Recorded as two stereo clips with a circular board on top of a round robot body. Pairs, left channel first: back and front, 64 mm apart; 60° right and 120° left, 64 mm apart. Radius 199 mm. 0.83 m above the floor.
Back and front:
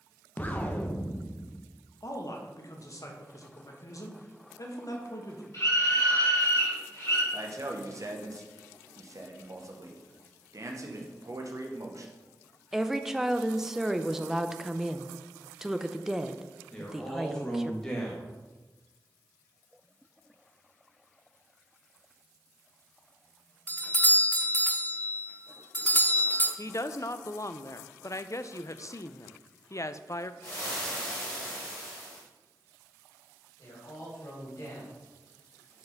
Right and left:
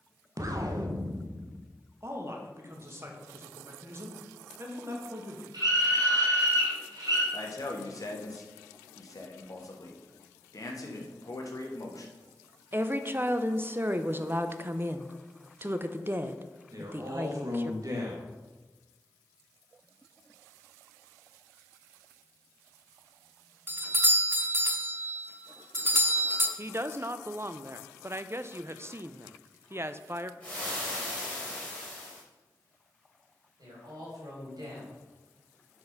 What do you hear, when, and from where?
0.4 s an explosion: 120° left, 1.0 m
2.0 s a man speaking: 160° left, 1.6 m
5.5 s a scream: 135° left, 3.5 m
7.3 s a man speaking: 35° right, 1.5 m
12.7 s a woman speaking: 80° left, 0.8 m
16.7 s a man speaking: 100° left, 1.6 m
23.7 s a doorbell: 140° left, 1.1 m
26.6 s a woman speaking: 160° left, 0.6 m
30.4 s frying: 130° right, 0.6 m
33.6 s a man speaking: 140° left, 3 m